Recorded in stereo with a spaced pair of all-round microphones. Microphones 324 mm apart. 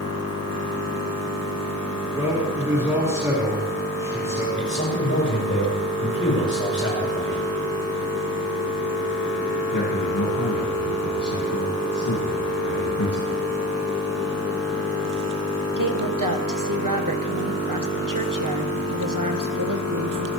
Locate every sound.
2.1 s a man speaking: 10° right (ahead or behind), 5.5 m
4.6 s a man speaking: 40° left (ahead or behind), 6 m
9.7 s a man speaking: 70° left (ahead or behind), 2.5 m
15.8 s a woman speaking: 75° right (ahead or behind), 1.4 m